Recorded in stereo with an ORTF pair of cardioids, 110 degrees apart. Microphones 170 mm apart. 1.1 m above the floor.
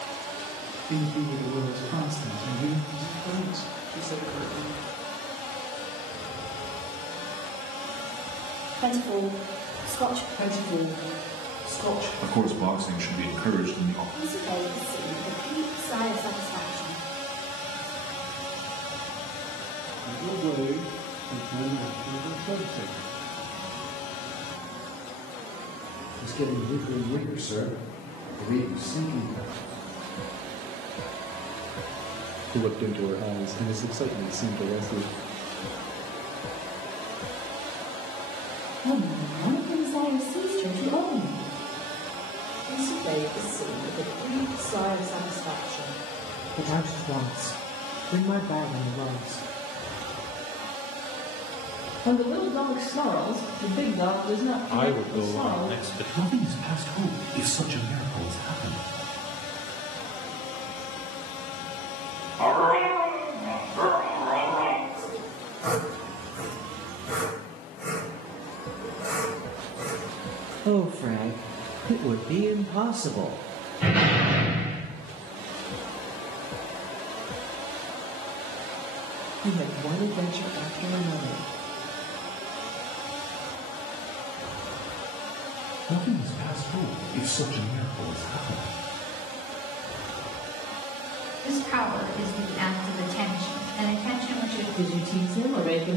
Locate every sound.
0.9 s a man speaking: 40° right, 2.5 m
2.9 s a woman speaking: 30° right, 2.0 m
8.8 s a woman speaking: 30° right, 2.0 m
10.4 s a woman speaking: 45° left, 2 m
12.2 s a man speaking: 70° right, 1.3 m
14.2 s a woman speaking: straight ahead, 3 m
20.1 s a man speaking: 45° right, 1.0 m
26.2 s a man speaking: 65° left, 1.5 m
32.5 s a man speaking: 40° right, 0.8 m
38.8 s a woman speaking: 45° left, 2 m
42.7 s a woman speaking: 20° right, 2.5 m
46.6 s a woman speaking: 40° left, 0.8 m
52.0 s a woman speaking: 40° left, 1.2 m
54.7 s a man speaking: 40° left, 1.0 m
56.1 s a man speaking: 50° right, 1.8 m
62.4 s a dog barking: 5° left, 3 m
64.9 s sawing: 15° left, 2.5 m
70.7 s a man speaking: 50° right, 0.6 m
73.8 s a door slam: 10° right, 3 m
79.4 s a woman speaking: 35° right, 1.0 m
85.9 s a man speaking: 55° left, 0.9 m
91.4 s a woman speaking: 5° left, 3.5 m
94.8 s a woman speaking: 10° left, 1.3 m